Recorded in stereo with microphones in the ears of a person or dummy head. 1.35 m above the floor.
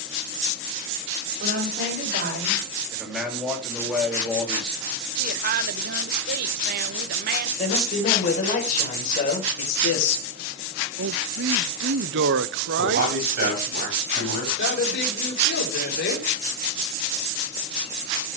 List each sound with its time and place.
1.4 s a woman speaking: 65° right (ahead or behind), 7 m
2.9 s a man speaking: centre (ahead or behind), 3 m
5.2 s a woman speaking: 50° right (ahead or behind), 1.0 m
7.6 s a man speaking: 45° left (ahead or behind), 4.5 m
9.6 s a man speaking: 85° left, 2.5 m
11.0 s a man speaking: 60° right (ahead or behind), 0.7 m
12.8 s a man speaking: 55° right (ahead or behind), 8 m
14.6 s a woman speaking: 55° left (ahead or behind), 4.5 m